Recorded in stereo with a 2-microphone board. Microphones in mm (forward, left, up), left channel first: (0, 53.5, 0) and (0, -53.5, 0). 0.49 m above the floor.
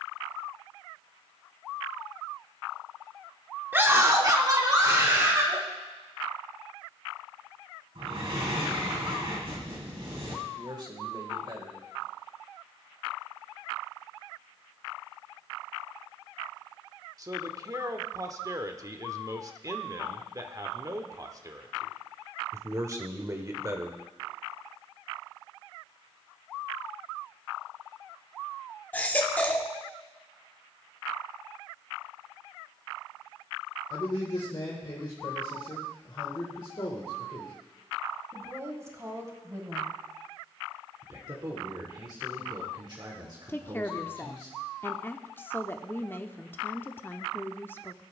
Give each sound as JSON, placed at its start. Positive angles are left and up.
{"t": 3.7, "sound": "a scream", "side_deg": -20, "distance_m": 1.2}
{"t": 8.0, "sound": "breathing", "side_deg": -55, "distance_m": 3.0}
{"t": 10.4, "sound": "a man speaking", "side_deg": -45, "distance_m": 2.5}
{"t": 17.2, "sound": "a man speaking", "side_deg": -35, "distance_m": 1.0}
{"t": 22.5, "sound": "a man speaking", "side_deg": -30, "distance_m": 1.3}
{"t": 28.9, "sound": "a baby crying", "side_deg": 15, "distance_m": 1.0}
{"t": 33.9, "sound": "a man speaking", "side_deg": 45, "distance_m": 2.0}
{"t": 38.3, "sound": "a woman speaking", "side_deg": -25, "distance_m": 2.5}
{"t": 41.0, "sound": "a man speaking", "side_deg": -40, "distance_m": 1.7}
{"t": 43.5, "sound": "a woman speaking", "side_deg": 20, "distance_m": 0.7}